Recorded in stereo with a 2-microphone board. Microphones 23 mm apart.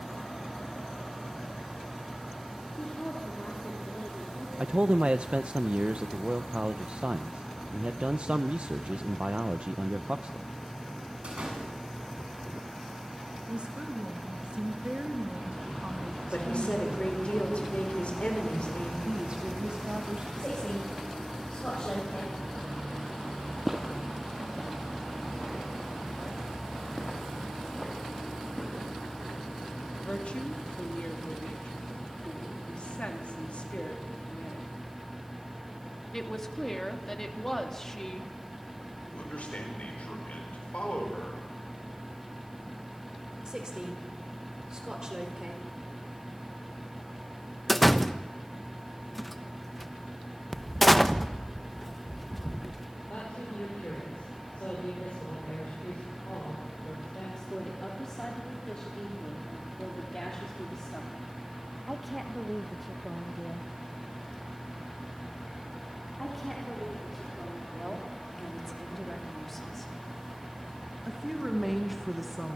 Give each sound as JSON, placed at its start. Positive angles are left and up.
{"t": 2.7, "sound": "a woman speaking", "side_deg": 45, "distance_m": 4.0}
{"t": 4.6, "sound": "a man speaking", "side_deg": -55, "distance_m": 0.7}
{"t": 11.2, "sound": "a door slam", "side_deg": -60, "distance_m": 8.0}
{"t": 13.5, "sound": "a woman speaking", "side_deg": -55, "distance_m": 2.5}
{"t": 16.3, "sound": "a woman speaking", "side_deg": 60, "distance_m": 6.0}
{"t": 19.1, "sound": "a woman speaking", "side_deg": -50, "distance_m": 2.5}
{"t": 20.4, "sound": "a woman speaking", "side_deg": 40, "distance_m": 7.0}
{"t": 23.7, "sound": "footsteps", "side_deg": -15, "distance_m": 2.5}
{"t": 30.0, "sound": "a woman speaking", "side_deg": 60, "distance_m": 3.0}
{"t": 36.1, "sound": "a woman speaking", "side_deg": 20, "distance_m": 2.5}
{"t": 39.1, "sound": "a man speaking", "side_deg": 90, "distance_m": 6.0}
{"t": 43.5, "sound": "a woman speaking", "side_deg": -30, "distance_m": 4.5}
{"t": 47.7, "sound": "a door slam", "side_deg": 10, "distance_m": 0.9}
{"t": 53.0, "sound": "a man speaking", "side_deg": 85, "distance_m": 6.0}
{"t": 57.4, "sound": "a woman speaking", "side_deg": 25, "distance_m": 3.0}
{"t": 61.9, "sound": "a woman speaking", "side_deg": 0, "distance_m": 1.2}
{"t": 66.2, "sound": "a woman speaking", "side_deg": 5, "distance_m": 4.0}
{"t": 67.7, "sound": "a woman speaking", "side_deg": 10, "distance_m": 3.0}
{"t": 71.0, "sound": "a woman speaking", "side_deg": -5, "distance_m": 2.0}